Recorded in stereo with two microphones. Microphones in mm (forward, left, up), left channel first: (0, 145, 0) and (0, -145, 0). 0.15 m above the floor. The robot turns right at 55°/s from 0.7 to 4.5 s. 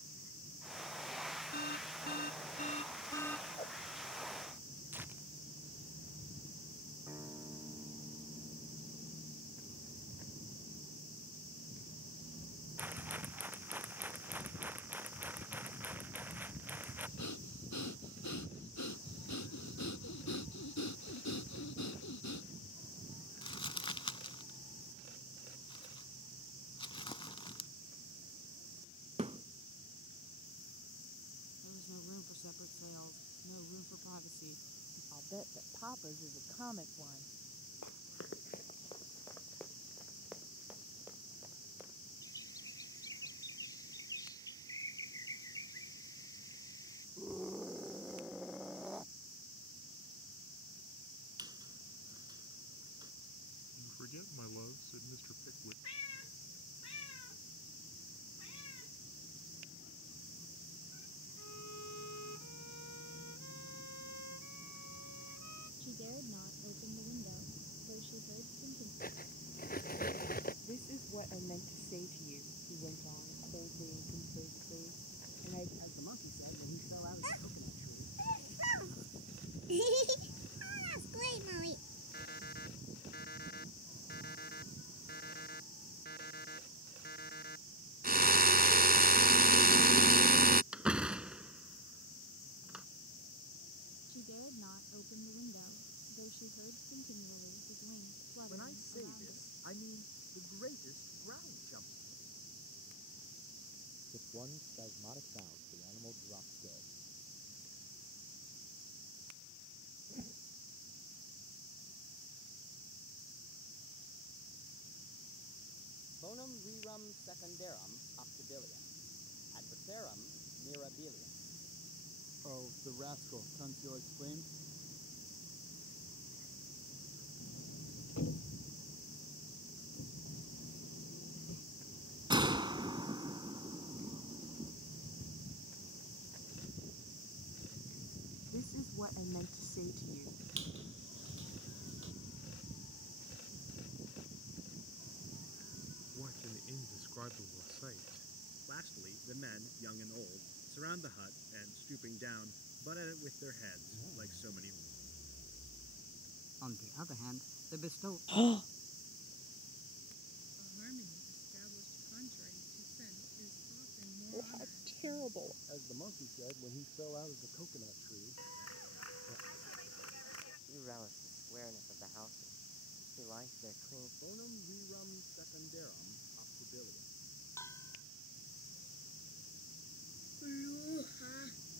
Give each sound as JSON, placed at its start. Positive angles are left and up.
{"t": 1.5, "sound": "an alarm", "azimuth_deg": 70}
{"t": 3.6, "sound": "a whoosh", "side_deg": 20}
{"t": 4.9, "sound": "tearing paper", "side_deg": -5}
{"t": 7.1, "sound": "a guitar", "side_deg": -10}
{"t": 12.8, "sound": "a rattle", "side_deg": -5}
{"t": 17.2, "sound": "breathing", "side_deg": 70}
{"t": 23.4, "sound": "crumpling", "side_deg": 15}
{"t": 29.2, "sound": "a thud", "side_deg": -25}
{"t": 31.6, "sound": "a woman speaking", "side_deg": 65}
{"t": 35.1, "sound": "a woman speaking", "side_deg": -5}
{"t": 37.8, "sound": "running footsteps", "side_deg": 85}
{"t": 42.2, "sound": "a bird", "side_deg": 10}
{"t": 47.2, "sound": "a scream", "side_deg": 0}
{"t": 51.4, "sound": "a squeak", "side_deg": -15}
{"t": 53.8, "sound": "a man speaking", "side_deg": 70}
{"t": 55.8, "sound": "a cat meowing", "side_deg": 65}
{"t": 61.4, "sound": "a violin", "side_deg": 70}
{"t": 65.8, "sound": "a woman speaking", "side_deg": -45}
{"t": 69.0, "sound": "cutlery clinking", "side_deg": 30}
{"t": 70.6, "sound": "a woman speaking", "side_deg": 25}
{"t": 75.8, "sound": "a man speaking", "side_deg": 80}
{"t": 77.2, "sound": "a child speaking", "side_deg": -60}
{"t": 82.1, "sound": "an alarm clock", "side_deg": 35}
{"t": 88.0, "sound": "a drill", "side_deg": -30}
{"t": 90.7, "sound": "a door slam", "side_deg": -5}
{"t": 94.1, "sound": "a woman speaking", "side_deg": 60}
{"t": 98.5, "sound": "a man speaking", "side_deg": 50}
{"t": 104.1, "sound": "a man speaking", "side_deg": -15}
{"t": 110.1, "sound": "a whoosh", "side_deg": -30}
{"t": 116.2, "sound": "a man speaking", "side_deg": 15}
{"t": 122.4, "sound": "a man speaking", "side_deg": -15}
{"t": 127.4, "sound": "a sliding door", "side_deg": 60}
{"t": 132.3, "sound": "a gunshot", "side_deg": -15}
{"t": 138.5, "sound": "a woman speaking", "side_deg": 80}
{"t": 140.6, "sound": "a squeak", "side_deg": -45}
{"t": 146.1, "sound": "a man speaking", "side_deg": 0}
{"t": 148.7, "sound": "a man speaking", "side_deg": -40}
{"t": 153.7, "sound": "a zipper", "side_deg": 25}
{"t": 156.6, "sound": "a man speaking", "side_deg": -5}
{"t": 158.3, "sound": "a gasp", "side_deg": 20}
{"t": 160.6, "sound": "a woman speaking", "side_deg": -35}
{"t": 164.3, "sound": "a woman speaking", "side_deg": -20}
{"t": 165.7, "sound": "a man speaking", "side_deg": 15}
{"t": 168.4, "sound": "a clap", "side_deg": 55}
{"t": 170.7, "sound": "a man speaking", "side_deg": 0}
{"t": 174.2, "sound": "a man speaking", "side_deg": 50}
{"t": 177.6, "sound": "a bell", "side_deg": 10}
{"t": 180.4, "sound": "laughter", "side_deg": 35}